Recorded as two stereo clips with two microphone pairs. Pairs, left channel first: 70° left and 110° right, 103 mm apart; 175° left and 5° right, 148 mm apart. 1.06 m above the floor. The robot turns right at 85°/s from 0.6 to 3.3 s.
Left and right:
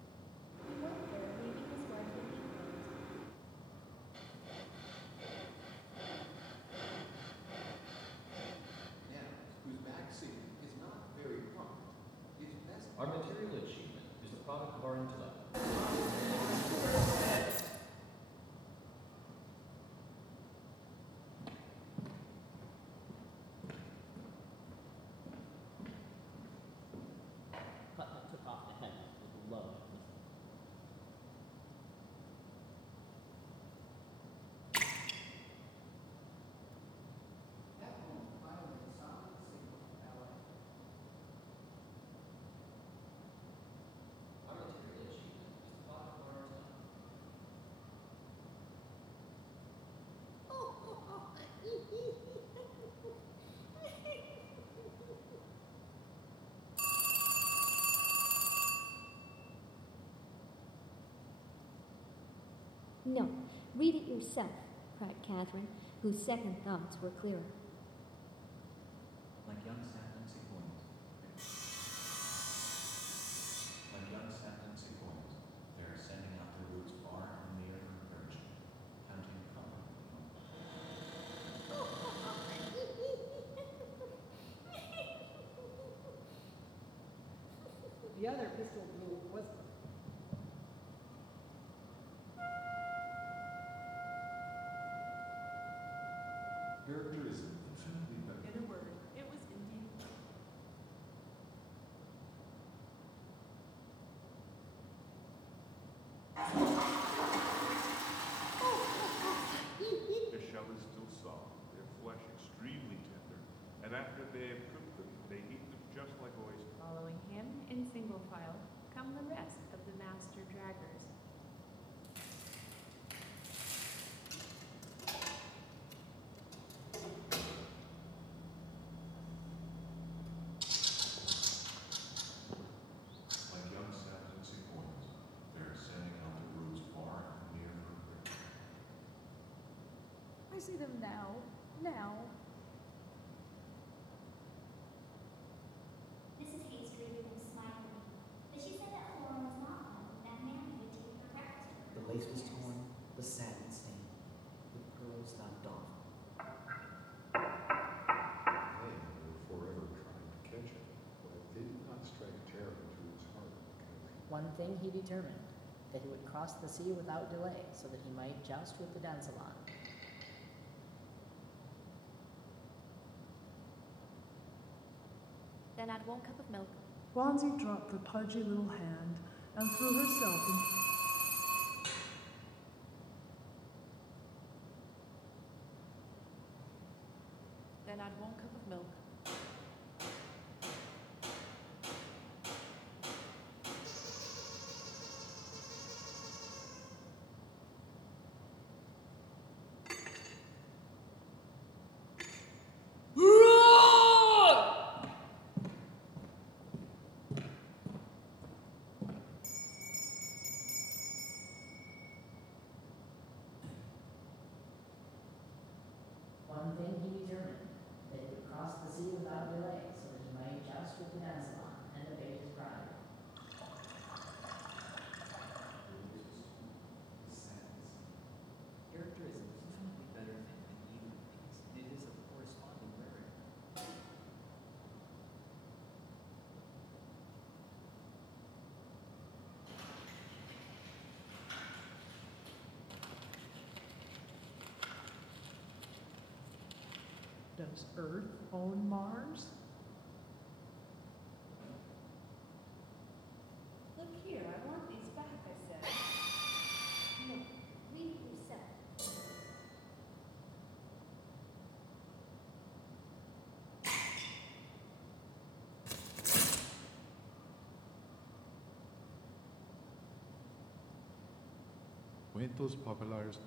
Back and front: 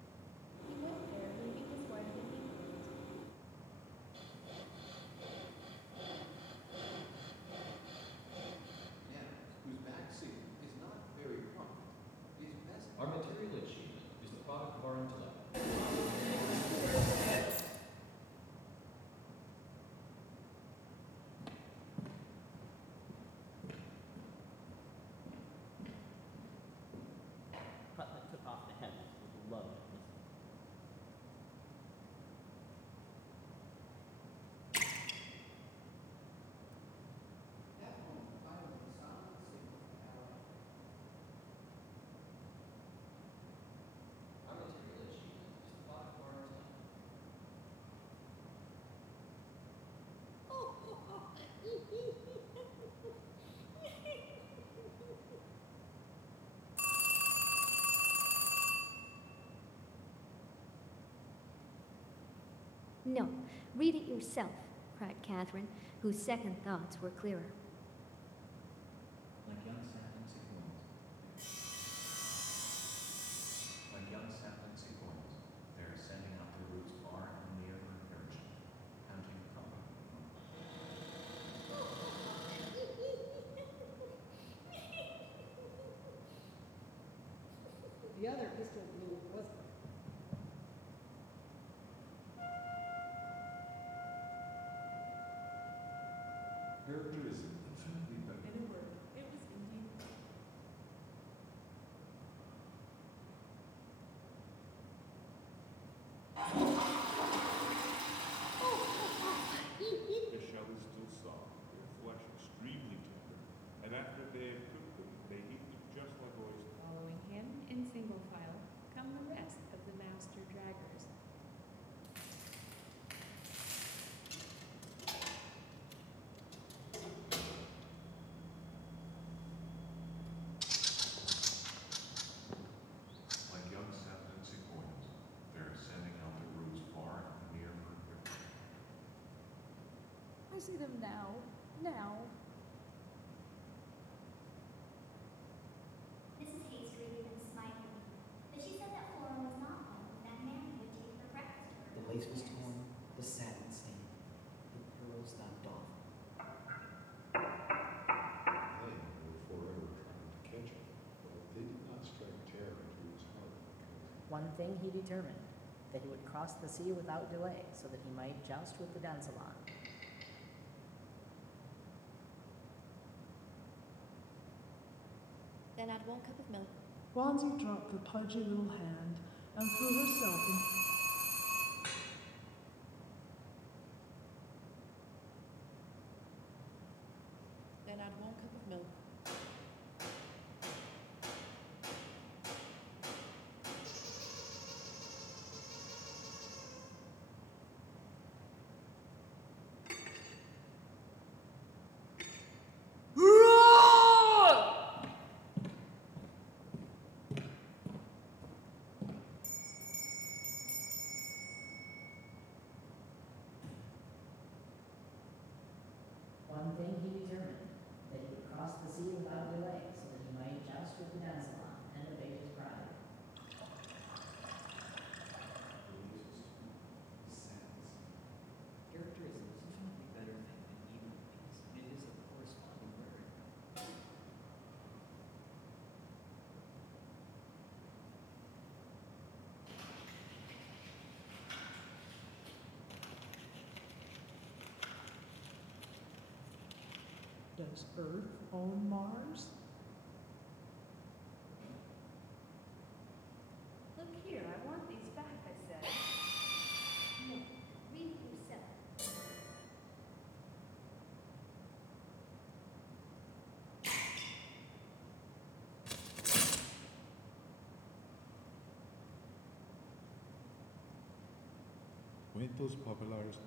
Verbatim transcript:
He left there, leaving his wife in England. Now, whose back seat is not very prompt. His best Our material achievement is the product of our intellect. Putnam took off the heavens with a low. That moment finally sounded the signal for Allied. Our material achievement is the product of our intellect. Oh, oh, oh. No, read it yourself, cried Catherine, whose second thoughts were clearer. Like young saplings and coins. Like young saplings and coins, they are sending out their roots far and near and perched, counting comfort. The other pistol blew was characterism infinitely better. In a word, it was indeed. The shell is still soft, their flesh extremely tender, and after they have cooked them, they eat them just like oysters. Following him, in single file, come the rest of the master draggers. I see them now, now. Missus Haysgrave had been smiling, but she said that Flora was not home, that Nanny would take her breakfast to her. The lace was torn, the satin stained, the pearls knocked off. They were forever trying to catch him, but it did not strike terror to his heart. One thing he determined, that he would cross the sea without delay, so that he might joust with the Dancelon. Then add one cup of milk. Wanzi dropped the pudgy little hand and threw herself in. Then add one cup of milk. One thing he determined, that he would cross the sea without delay, so that he might joust with the Dancelon and abate his pride. Character is an infinitely better thing than even things, and it is a corresponding word. Does Earth own Mars? Look here, I want these back, I said. No, read it yourself. Cuentos populares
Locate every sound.
0.7 s a woman speaking: straight ahead, 2.5 m; by 2.9 s 170° right, 2.5 m
4.1 s breathing: 10° right, 1.0 m
9.0 s a man speaking: 65° right, 3 m
13.0 s a man speaking: straight behind, 2.0 m
15.5 s frying: 165° right, 1.9 m
17.5 s keys jangling: 120° left, 1.7 m
21.4 s footsteps: 95° right, 1.6 m; by 27.7 s 30° right, 6.5 m
27.9 s a man speaking: 105° right, 0.8 m
34.7 s a splash: 145° left, 1.1 m
37.7 s a man speaking: 50° right, 6.5 m
44.5 s a man speaking: 130° right, 4 m
50.5 s laughter: 120° left, 1.6 m
56.8 s a phone ringing: 80° right, 1.1 m
63.0 s a woman speaking: 75° left, 0.6 m
69.4 s a man speaking: 20° right, 1.4 m
71.4 s sawing: 25° right, 6.5 m
73.9 s a man speaking: 120° right, 3.5 m
80.3 s a cupboard door: 130° right, 2.5 m
81.7 s laughter: 20° right, 3 m
88.1 s a woman speaking: 175° left, 1.3 m
89.6 s knocking: 85° right, 1.1 m
92.4 s a trumpet: 140° left, 0.7 m
96.9 s a man speaking: 65° right, 2.5 m
98.4 s a woman speaking: 20° right, 2.0 m
100.0 s a pop: 120° right, 4 m
106.4 s a toilet flushing: 55° right, 1.9 m
108.6 s laughter: 120° left, 1.1 m
110.3 s a man speaking: 30° right, 1.3 m
116.8 s a woman speaking: straight ahead, 1.1 m
122.0 s a crack: 85° right, 2.5 m
124.2 s a dropped coin: 125° left, 1.1 m
130.6 s a bird: 95° right, 1.1 m
133.5 s a man speaking: 105° right, 3.5 m
138.2 s a squeak: 120° right, 1.3 m
140.5 s a woman speaking: 35° left, 0.6 m
146.4 s a woman speaking: 105° right, 5.5 m
151.9 s a man speaking: 165° right, 2 m
156.4 s hammering: 150° left, 1.1 m
158.7 s a man speaking: 45° right, 3 m
164.3 s a man speaking: 70° right, 0.9 m
169.7 s tapping: 160° right, 2.5 m
175.8 s a woman speaking: straight ahead, 0.6 m
177.2 s a woman speaking: 125° left, 0.7 m
179.6 s a phone ringing: 75° right, 4 m
181.8 s dripping: 105° right, 3 m
187.9 s a woman speaking: 5° right, 0.7 m
189.2 s a gunshot: 120° right, 3 m
193.8 s a squeak: 45° right, 4.5 m
199.8 s cutlery clinking: 155° left, 1.1 m
203.2 s a shout: 60° left, 0.8 m
205.0 s footsteps: 170° right, 2.0 m; by 209.2 s 55° right, 2 m
209.4 s a bell: 30° right, 3.5 m
213.6 s breathing: 150° right, 2 m
216.5 s a man speaking: 55° right, 5.5 m
223.4 s a running tap: 15° left, 1.7 m
225.8 s a man speaking: 45° right, 5.5 m
228.9 s a man speaking: 175° right, 1.9 m
233.8 s a snare drum: 140° right, 3 m
239.7 s crumpling: 65° right, 6.5 m
242.9 s crumpling: 140° right, 0.7 m
247.6 s a woman speaking: 35° right, 0.9 m
251.6 s a snare drum: 40° right, 6.5 m
254.0 s a woman speaking: 90° right, 2 m
255.8 s a drill: 60° right, 3.5 m
257.2 s a woman speaking: 165° right, 2.5 m
259.0 s a chime: 95° left, 1.5 m
263.8 s a splash: 45° right, 6.5 m
265.9 s tearing paper: 85° left, 0.8 m
272.3 s a man speaking: 165° left, 0.6 m